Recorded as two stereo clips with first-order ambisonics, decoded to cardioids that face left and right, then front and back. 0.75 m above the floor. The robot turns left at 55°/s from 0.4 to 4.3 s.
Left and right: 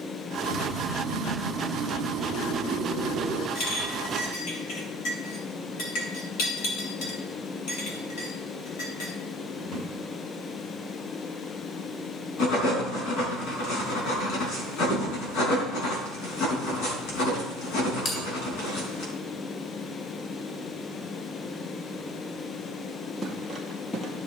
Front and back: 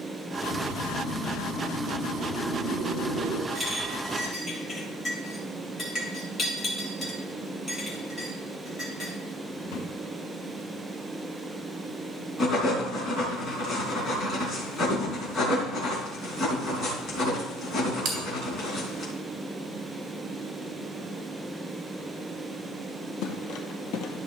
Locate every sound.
0.5 s a whoosh: 25° right, 1.7 m; by 3.5 s 170° left, 1.7 m
3.5 s a clink: 110° left, 3 m; by 9.1 s 70° left, 3 m
9.6 s a drawer: 20° left, 3 m
12.4 s writing: 65° left, 3.5 m
18.1 s a bell: 145° left, 3 m
23.2 s footsteps: straight ahead, 1.5 m; by 24.3 s 30° left, 1.3 m